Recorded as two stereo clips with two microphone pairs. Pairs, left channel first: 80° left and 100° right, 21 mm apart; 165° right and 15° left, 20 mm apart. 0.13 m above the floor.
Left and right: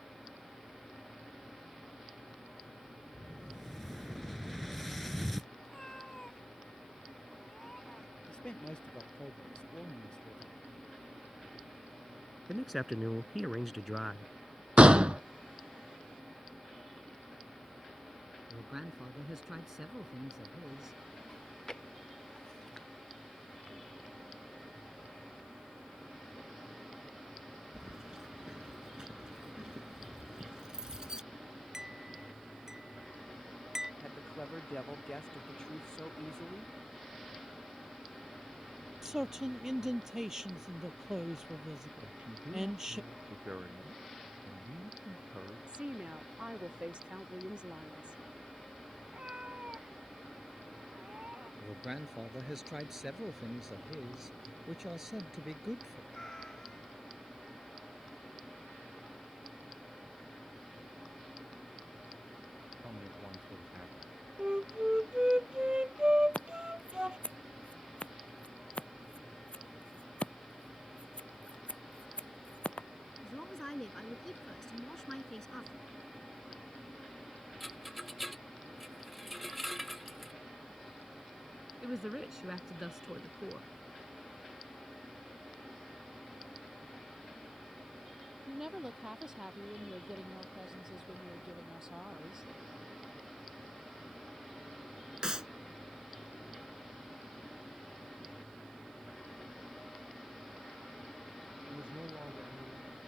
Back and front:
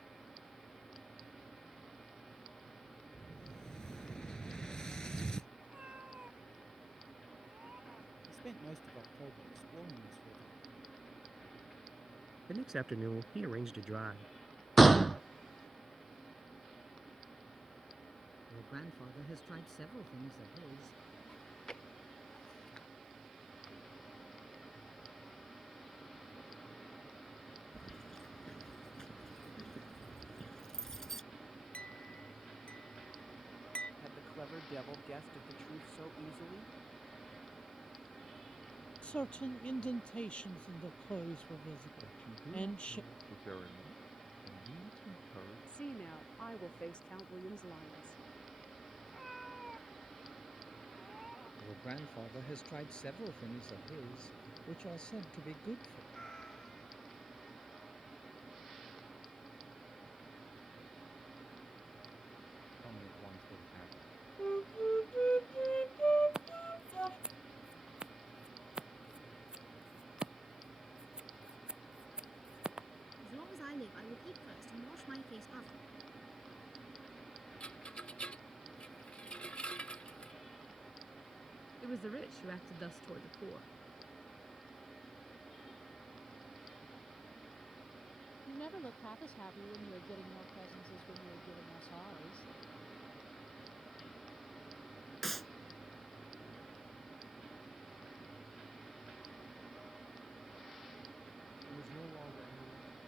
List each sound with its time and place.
3.1 s an explosion: 160° left
5.6 s a cat meowing: 10° left
8.3 s a man speaking: 105° left
12.5 s a man speaking: 20° right
14.8 s a gunshot: 80° right
18.5 s a man speaking: 105° right
21.3 s chewing: 140° left
27.7 s keys jangling: 120° right
31.7 s a clink: 170° right
34.0 s a man speaking: 130° left
39.0 s a man speaking: 170° right
42.0 s a man speaking: 130° right
45.7 s a woman speaking: 135° right
49.0 s a cat meowing: 80° right
51.6 s a man speaking: 175° right
56.1 s a cat meowing: 135° left
62.8 s a man speaking: 150° right
64.4 s a flute: 150° right
66.3 s scissors: 60° left
73.2 s a woman speaking: 120° left
77.6 s a rattle: 165° left
81.8 s a woman speaking: 120° right
88.5 s a woman speaking: 170° right
95.2 s a clap: 85° right
101.7 s a man speaking: 90° right